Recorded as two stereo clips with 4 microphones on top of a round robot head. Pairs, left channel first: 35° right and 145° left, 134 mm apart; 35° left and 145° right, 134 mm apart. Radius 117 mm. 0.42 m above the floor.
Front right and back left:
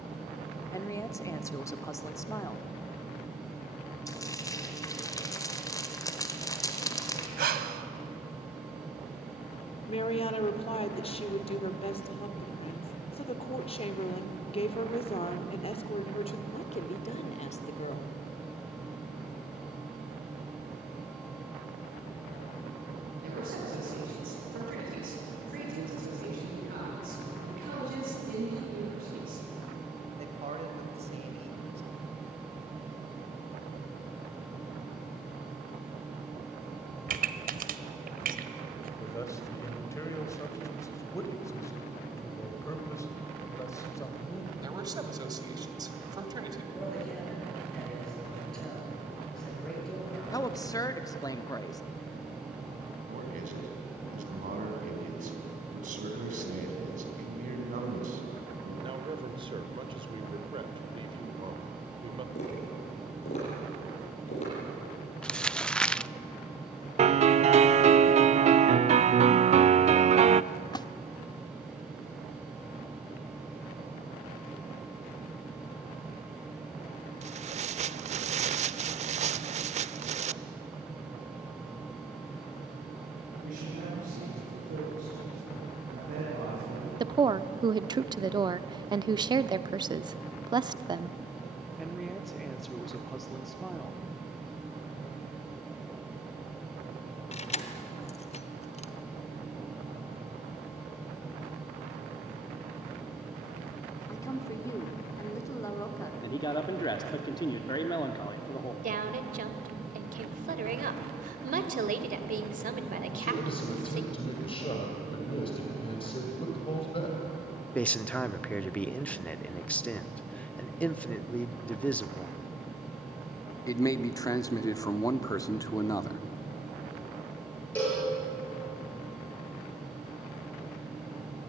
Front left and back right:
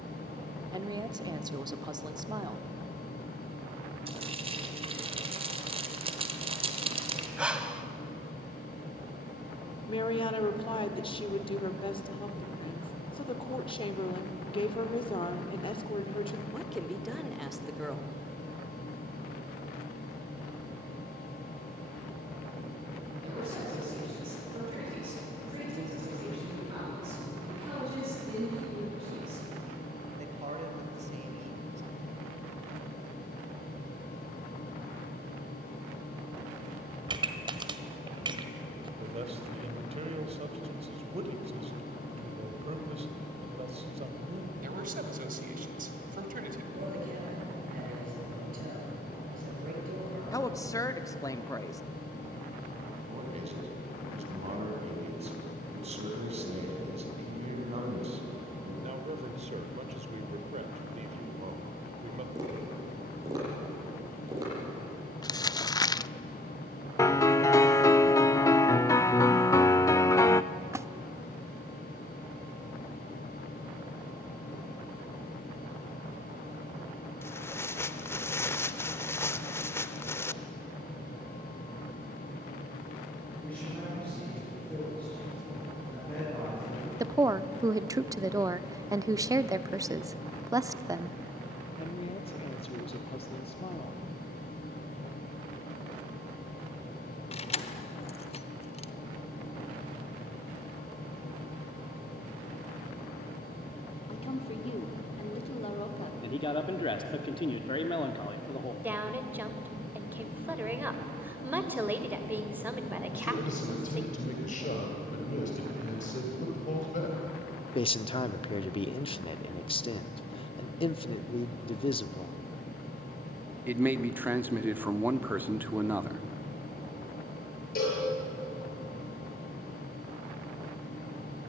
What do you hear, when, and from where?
0.7 s a woman speaking: 95° right, 1.3 m
4.1 s frying: 100° right, 2.0 m
7.4 s breathing: 135° left, 1.2 m
9.9 s a woman speaking: 5° right, 1.7 m
16.5 s a woman speaking: 55° right, 1.7 m
23.2 s a man speaking: 155° left, 8 m
30.2 s a man speaking: 175° right, 3 m
37.1 s a pop: 160° left, 1.3 m
39.0 s a man speaking: 105° right, 2.5 m
44.6 s a man speaking: 155° right, 2.5 m
46.7 s a man speaking: 120° right, 9 m
50.3 s a woman speaking: straight ahead, 1.0 m
53.1 s a man speaking: 175° left, 3.5 m
58.8 s a man speaking: 170° right, 2 m
62.4 s tapping: 80° right, 9 m
65.2 s crumpling: 40° left, 0.5 m
67.0 s a piano: 105° left, 0.5 m
70.7 s a splash: 80° right, 0.7 m
77.2 s tearing paper: 110° left, 0.7 m
83.4 s a man speaking: 115° left, 6.5 m
87.0 s a woman speaking: 170° left, 0.8 m
91.8 s a woman speaking: 55° left, 1.1 m
97.3 s keys jangling: straight ahead, 1.0 m
104.1 s a woman speaking: 25° left, 1.8 m
106.2 s a man speaking: 10° left, 1.2 m
108.8 s a woman speaking: 140° left, 2.0 m
113.1 s a man speaking: 15° left, 2.5 m
117.8 s a man speaking: 40° left, 0.9 m
123.7 s a man speaking: 80° right, 0.9 m
127.8 s a cowbell: 45° left, 9.5 m